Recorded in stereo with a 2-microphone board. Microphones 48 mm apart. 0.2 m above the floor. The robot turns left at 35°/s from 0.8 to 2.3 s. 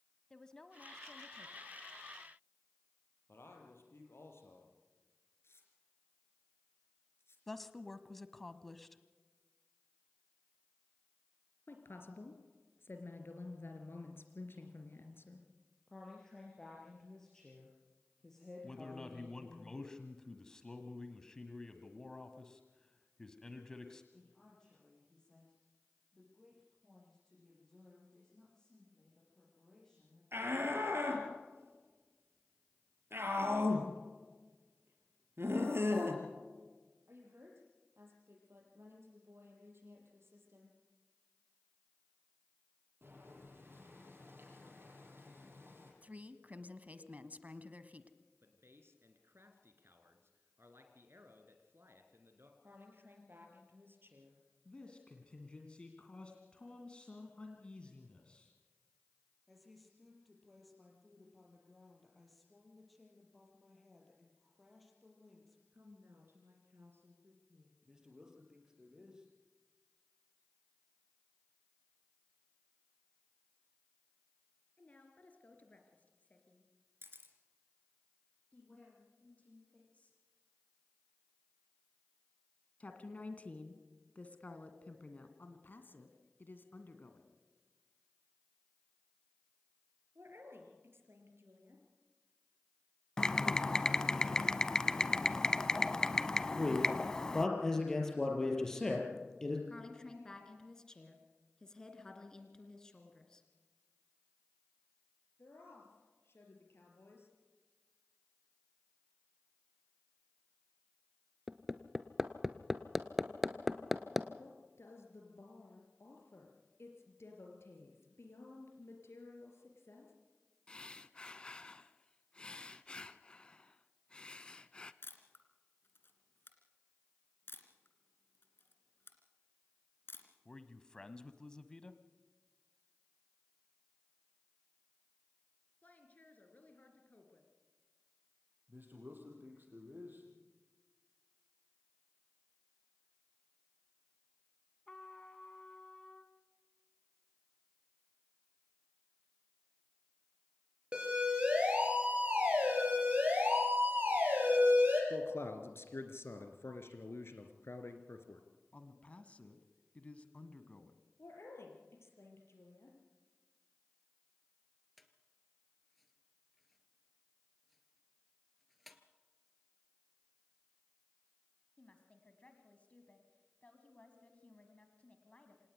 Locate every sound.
0.3 s a woman speaking: 15° left (ahead or behind), 1.1 m; by 1.7 s 25° left (ahead or behind), 1.1 m
3.3 s a man speaking: 65° left (ahead or behind), 5 m
5.4 s tearing paper: 65° left (ahead or behind), 4 m
7.5 s a woman speaking: 5° left (ahead or behind), 1.1 m
11.7 s a woman speaking: 55° left (ahead or behind), 3.5 m
15.9 s a woman speaking: 10° left (ahead or behind), 3.5 m
18.6 s a man speaking: 15° left (ahead or behind), 1.4 m
24.1 s a woman speaking: 10° left (ahead or behind), 6.5 m
30.3 s a shout: 60° right (ahead or behind), 4.5 m
37.1 s a woman speaking: 60° right (ahead or behind), 6.5 m
43.0 s boiling: 55° right (ahead or behind), 7 m
46.0 s a woman speaking: 35° right (ahead or behind), 1.2 m
48.4 s a man speaking: 65° right (ahead or behind), 2.5 m
52.6 s a woman speaking: 55° right (ahead or behind), 5 m
54.6 s a man speaking: 25° left (ahead or behind), 2.5 m
59.5 s a woman speaking: centre (ahead or behind), 6 m
65.7 s a woman speaking: 60° right (ahead or behind), 3.5 m
67.8 s a man speaking: 15° right (ahead or behind), 4.5 m
74.8 s a woman speaking: 35° left (ahead or behind), 3.5 m
77.0 s a camera shutter: 55° right (ahead or behind), 3 m
78.5 s a woman speaking: 30° left (ahead or behind), 10 m
82.8 s a woman speaking: 35° left (ahead or behind), 2.5 m
85.4 s a man speaking: 50° left (ahead or behind), 2.5 m
90.2 s a woman speaking: 65° right (ahead or behind), 4.5 m
93.2 s typing on a keyboard: 15° left (ahead or behind), 0.6 m
96.6 s a man speaking: 10° left (ahead or behind), 4.5 m
99.7 s a woman speaking: 15° left (ahead or behind), 2.5 m
105.4 s a woman speaking: 65° left (ahead or behind), 5.5 m
111.5 s hammering: 5° right (ahead or behind), 0.9 m
114.4 s a woman speaking: 70° left (ahead or behind), 3.5 m
120.7 s breathing: 20° left (ahead or behind), 0.6 m
125.0 s a camera shutter: 55° left (ahead or behind), 2 m
130.4 s a man speaking: 20° left (ahead or behind), 1.0 m
135.8 s a woman speaking: 35° left (ahead or behind), 3.5 m
138.7 s a man speaking: 45° right (ahead or behind), 6 m
144.9 s a trumpet: 20° left (ahead or behind), 1.7 m
150.9 s a siren: 20° right (ahead or behind), 5.5 m; by 155.0 s 45° right (ahead or behind), 8 m
155.1 s a man speaking: 65° left (ahead or behind), 2.5 m
158.7 s a man speaking: 30° left (ahead or behind), 1.5 m
161.2 s a woman speaking: 75° left (ahead or behind), 5.5 m
165.0 s a squeak: centre (ahead or behind), 1.4 m
171.8 s a woman speaking: 30° left (ahead or behind), 1.7 m